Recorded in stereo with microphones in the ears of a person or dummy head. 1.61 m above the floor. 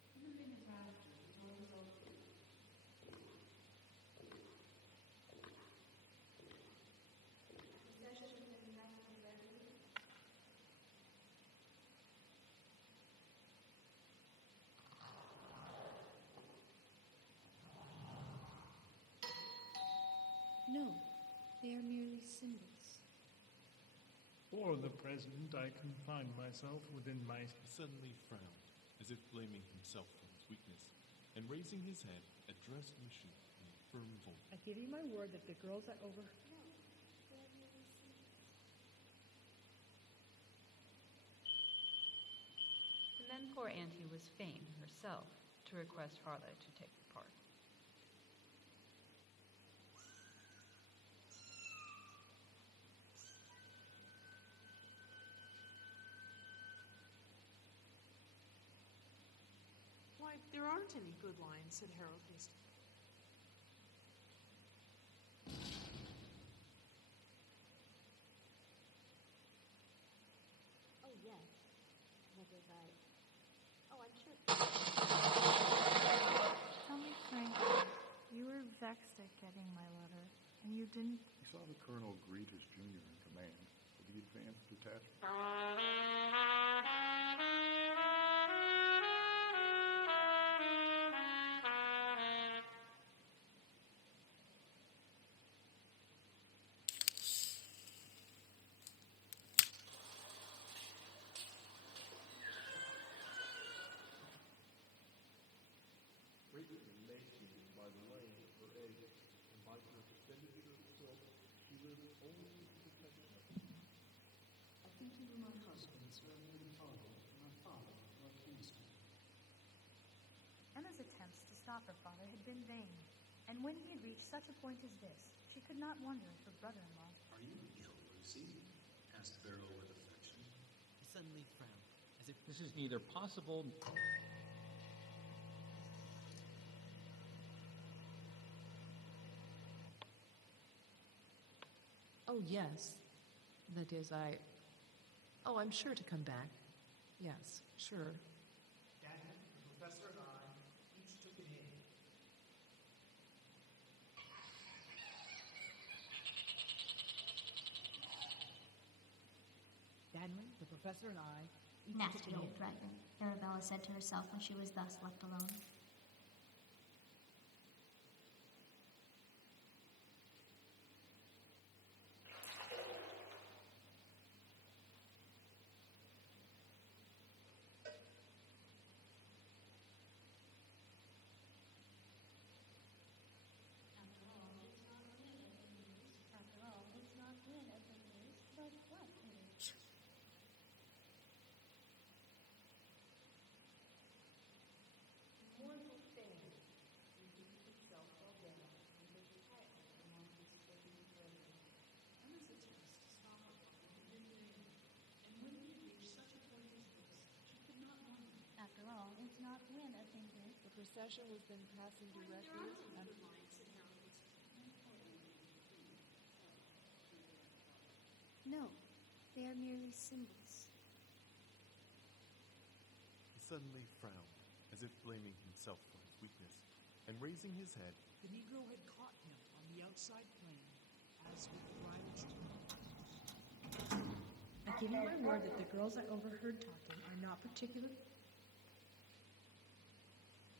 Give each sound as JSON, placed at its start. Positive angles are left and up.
{"t": 0.1, "sound": "a woman speaking", "side_deg": 50, "distance_m": 4.0}
{"t": 2.0, "sound": "tapping", "side_deg": 40, "distance_m": 5.5}
{"t": 7.7, "sound": "a woman speaking", "side_deg": -65, "distance_m": 9.0}
{"t": 10.0, "sound": "breaking glass", "side_deg": -30, "distance_m": 2.0}
{"t": 14.8, "sound": "a zipper", "side_deg": -25, "distance_m": 6.0}
{"t": 19.2, "sound": "a doorbell", "side_deg": -80, "distance_m": 5.5}
{"t": 20.7, "sound": "a woman speaking", "side_deg": -50, "distance_m": 0.8}
{"t": 24.5, "sound": "a woman speaking", "side_deg": 45, "distance_m": 1.1}
{"t": 27.6, "sound": "a man speaking", "side_deg": 35, "distance_m": 0.9}
{"t": 34.5, "sound": "a woman speaking", "side_deg": -15, "distance_m": 0.8}
{"t": 36.4, "sound": "a woman speaking", "side_deg": -15, "distance_m": 5.5}
{"t": 41.5, "sound": "a fire alarm", "side_deg": 45, "distance_m": 8.0}
{"t": 43.2, "sound": "a woman speaking", "side_deg": 0, "distance_m": 1.2}
{"t": 50.0, "sound": "a cat meowing", "side_deg": -85, "distance_m": 8.0}
{"t": 53.5, "sound": "a flute", "side_deg": -45, "distance_m": 2.5}
{"t": 60.2, "sound": "a woman speaking", "side_deg": 45, "distance_m": 0.8}
{"t": 65.5, "sound": "an explosion", "side_deg": 25, "distance_m": 3.5}
{"t": 71.0, "sound": "a woman speaking", "side_deg": -10, "distance_m": 1.2}
{"t": 74.5, "sound": "sawing", "side_deg": -30, "distance_m": 1.3}
{"t": 76.8, "sound": "a woman speaking", "side_deg": -15, "distance_m": 0.7}
{"t": 81.4, "sound": "a man speaking", "side_deg": -15, "distance_m": 1.0}
{"t": 85.2, "sound": "a trumpet", "side_deg": 35, "distance_m": 1.9}
{"t": 96.9, "sound": "tape being pulled", "side_deg": 45, "distance_m": 0.6}
{"t": 99.9, "sound": "a baby crying", "side_deg": -30, "distance_m": 4.5}
{"t": 106.5, "sound": "a man speaking", "side_deg": -10, "distance_m": 3.0}
{"t": 113.5, "sound": "a thud", "side_deg": -30, "distance_m": 1.5}
{"t": 114.8, "sound": "a woman speaking", "side_deg": 20, "distance_m": 5.0}
{"t": 120.8, "sound": "a woman speaking", "side_deg": 10, "distance_m": 1.1}
{"t": 127.3, "sound": "a man speaking", "side_deg": -50, "distance_m": 4.0}
{"t": 131.0, "sound": "a man speaking", "side_deg": -75, "distance_m": 1.2}
{"t": 132.5, "sound": "a man speaking", "side_deg": -25, "distance_m": 0.7}
{"t": 133.8, "sound": "a microwave", "side_deg": 70, "distance_m": 1.3}
{"t": 140.0, "sound": "chopping", "side_deg": 0, "distance_m": 0.7}
{"t": 142.3, "sound": "a woman speaking", "side_deg": -70, "distance_m": 0.9}
{"t": 149.0, "sound": "a man speaking", "side_deg": -85, "distance_m": 7.5}
{"t": 154.2, "sound": "a bird", "side_deg": -25, "distance_m": 2.0}
{"t": 160.1, "sound": "a man speaking", "side_deg": -20, "distance_m": 0.6}
{"t": 161.9, "sound": "a woman speaking", "side_deg": 80, "distance_m": 1.6}
{"t": 165.4, "sound": "a dropped coin", "side_deg": -20, "distance_m": 5.0}
{"t": 172.2, "sound": "a splash", "side_deg": -10, "distance_m": 8.5}
{"t": 177.8, "sound": "a cowbell", "side_deg": -40, "distance_m": 1.1}
{"t": 183.9, "sound": "a woman speaking", "side_deg": 50, "distance_m": 5.0}
{"t": 186.3, "sound": "a woman speaking", "side_deg": -35, "distance_m": 3.0}
{"t": 189.6, "sound": "a sneeze", "side_deg": 40, "distance_m": 1.7}
{"t": 195.4, "sound": "a woman speaking", "side_deg": -10, "distance_m": 6.5}
{"t": 202.2, "sound": "a woman speaking", "side_deg": -60, "distance_m": 4.5}
{"t": 208.6, "sound": "a woman speaking", "side_deg": -25, "distance_m": 2.0}
{"t": 210.6, "sound": "a woman speaking", "side_deg": -30, "distance_m": 1.0}
{"t": 212.1, "sound": "a woman speaking", "side_deg": 5, "distance_m": 6.0}
{"t": 214.4, "sound": "a woman speaking", "side_deg": 30, "distance_m": 5.0}
{"t": 218.4, "sound": "a woman speaking", "side_deg": 55, "distance_m": 0.7}
{"t": 223.3, "sound": "a man speaking", "side_deg": 15, "distance_m": 0.6}
{"t": 228.2, "sound": "a woman speaking", "side_deg": -85, "distance_m": 1.1}
{"t": 231.2, "sound": "a sliding door", "side_deg": -60, "distance_m": 1.8}
{"t": 234.7, "sound": "a woman speaking", "side_deg": -60, "distance_m": 1.9}
{"t": 236.9, "sound": "breaking glass", "side_deg": 30, "distance_m": 7.5}